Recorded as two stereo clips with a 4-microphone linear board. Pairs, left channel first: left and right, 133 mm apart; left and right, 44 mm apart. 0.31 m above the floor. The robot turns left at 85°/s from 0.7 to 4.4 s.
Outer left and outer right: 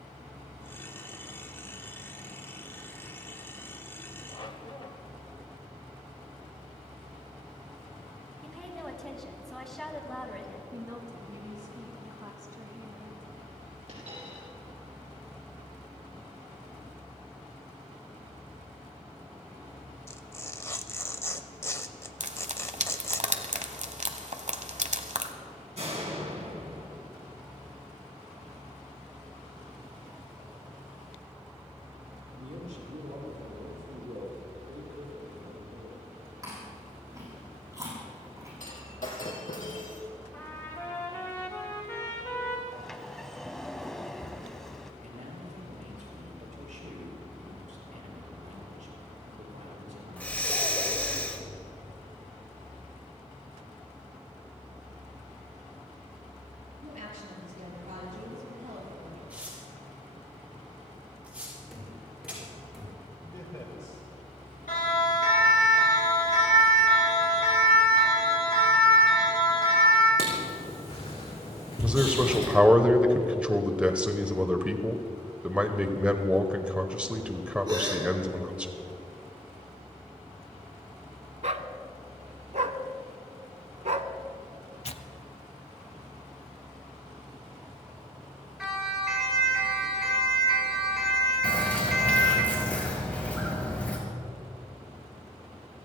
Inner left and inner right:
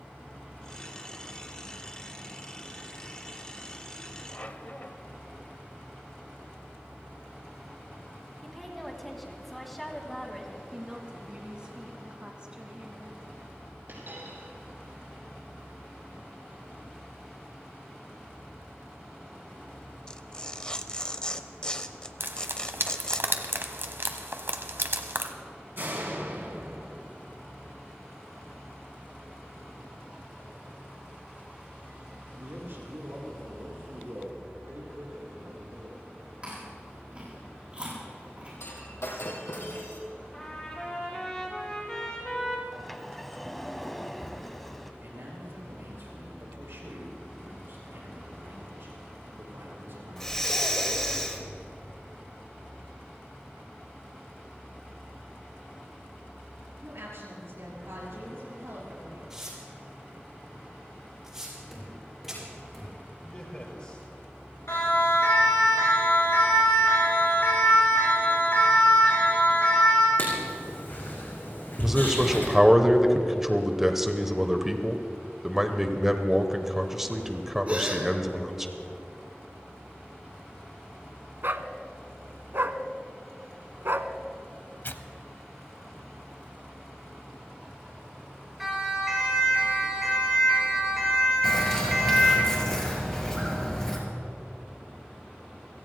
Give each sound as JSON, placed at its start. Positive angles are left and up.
{"t": 4.3, "sound": "a squeak", "side_deg": 35, "distance_m": 0.8}
{"t": 8.4, "sound": "a woman speaking", "side_deg": 5, "distance_m": 2.5}
{"t": 10.7, "sound": "a woman speaking", "side_deg": -25, "distance_m": 2.5}
{"t": 13.9, "sound": "a dropped coin", "side_deg": -65, "distance_m": 5.5}
{"t": 20.1, "sound": "tearing paper", "side_deg": 20, "distance_m": 0.6}
{"t": 22.2, "sound": "frying", "side_deg": -60, "distance_m": 1.0}
{"t": 25.8, "sound": "a door slam", "side_deg": -55, "distance_m": 2.5}
{"t": 32.3, "sound": "a man speaking", "side_deg": -65, "distance_m": 4.5}
{"t": 36.4, "sound": "chewing", "side_deg": -25, "distance_m": 7.0}
{"t": 38.6, "sound": "breaking glass", "side_deg": 85, "distance_m": 3.0}
{"t": 40.3, "sound": "a trumpet", "side_deg": 15, "distance_m": 3.0}
{"t": 42.7, "sound": "a sliding door", "side_deg": 5, "distance_m": 0.8}
{"t": 45.0, "sound": "a man speaking", "side_deg": -70, "distance_m": 6.0}
{"t": 50.2, "sound": "breathing", "side_deg": 15, "distance_m": 1.6}
{"t": 56.8, "sound": "a woman speaking", "side_deg": -75, "distance_m": 5.0}
{"t": 59.3, "sound": "tearing paper", "side_deg": -10, "distance_m": 6.0}
{"t": 61.7, "sound": "knocking", "side_deg": 0, "distance_m": 6.0}
{"t": 63.2, "sound": "a man speaking", "side_deg": 25, "distance_m": 1.5}
{"t": 64.7, "sound": "a siren", "side_deg": 80, "distance_m": 7.5}
{"t": 70.2, "sound": "writing", "side_deg": 50, "distance_m": 4.5}
{"t": 71.8, "sound": "a man speaking", "side_deg": -10, "distance_m": 1.0}
{"t": 77.7, "sound": "a gasp", "side_deg": -30, "distance_m": 2.5}
{"t": 81.4, "sound": "a dog barking", "side_deg": -60, "distance_m": 0.7}
{"t": 84.8, "sound": "tearing paper", "side_deg": 50, "distance_m": 0.7}
{"t": 88.6, "sound": "a siren", "side_deg": -5, "distance_m": 7.5}
{"t": 91.4, "sound": "a bird", "side_deg": 10, "distance_m": 4.0}